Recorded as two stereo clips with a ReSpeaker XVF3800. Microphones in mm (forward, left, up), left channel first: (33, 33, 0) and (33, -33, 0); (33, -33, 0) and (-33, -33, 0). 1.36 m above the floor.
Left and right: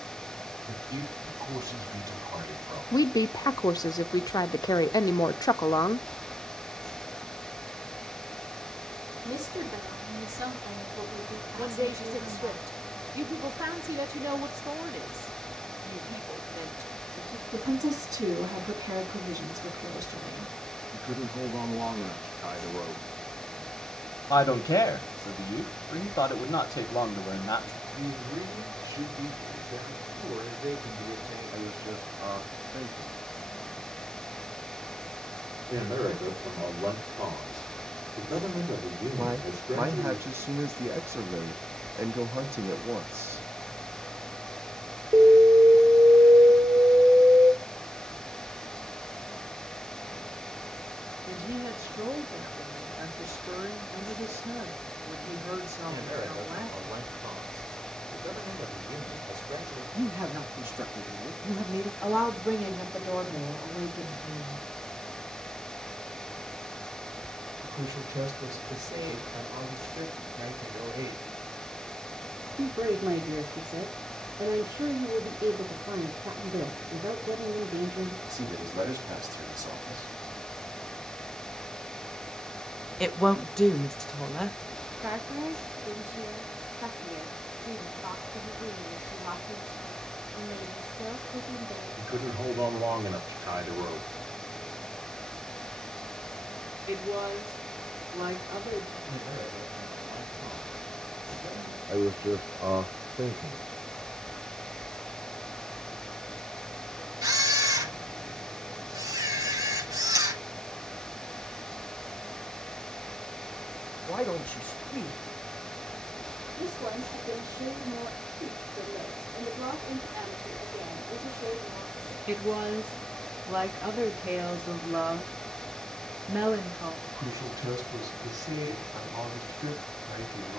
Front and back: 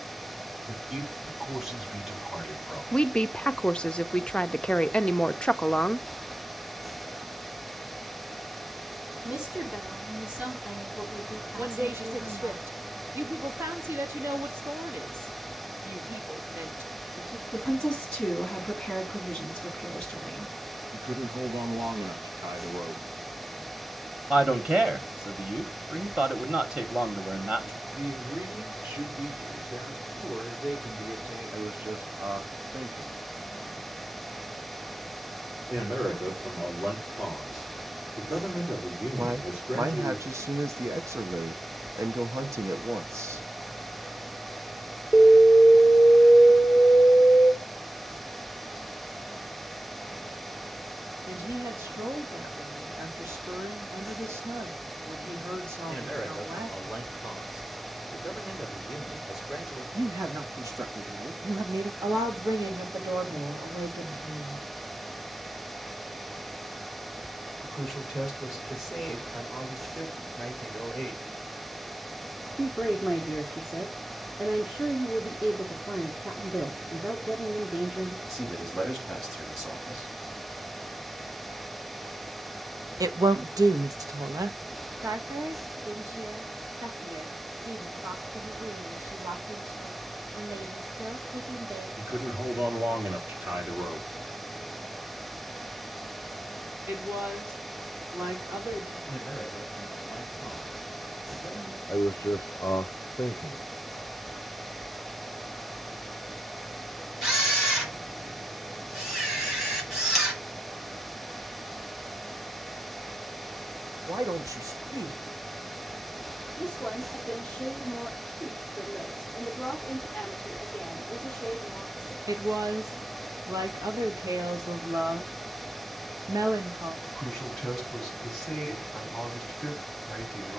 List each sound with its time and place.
0.7 s a man speaking: 95° right, 3 m
2.9 s a woman speaking: 75° left, 0.5 m
9.2 s a woman speaking: 110° right, 4 m
11.6 s a woman speaking: 130° right, 2 m
17.5 s a woman speaking: 80° right, 3.5 m
20.9 s a man speaking: 165° right, 1.7 m
24.3 s a man speaking: 105° left, 1.0 m
27.9 s a man speaking: 105° right, 3.5 m
31.5 s a man speaking: 120° right, 0.9 m
35.7 s a man speaking: 115° right, 4 m
39.2 s a man speaking: 140° right, 1.0 m
45.1 s an alarm: 90° right, 2 m
51.3 s a woman speaking: 130° right, 3 m
55.9 s a man speaking: 100° right, 3.5 m
59.9 s a man speaking: 145° right, 2.5 m
62.0 s a woman speaking: 160° right, 2.5 m
67.6 s a man speaking: 95° right, 3.5 m
72.6 s a woman speaking: 95° right, 1.6 m
78.3 s a man speaking: 90° right, 5.5 m
83.0 s a woman speaking: 175° left, 0.8 m
85.0 s a woman speaking: 150° right, 2.5 m
92.0 s a man speaking: 115° right, 3 m
96.9 s a woman speaking: 125° right, 3.5 m
99.1 s a man speaking: 85° right, 3.5 m
101.9 s a man speaking: 50° right, 0.7 m
107.2 s a camera shutter: 90° right, 5 m
114.1 s a man speaking: 160° left, 1.6 m
116.6 s a woman speaking: 70° right, 4 m
122.3 s a woman speaking: 155° right, 2 m
127.1 s a man speaking: 90° right, 5 m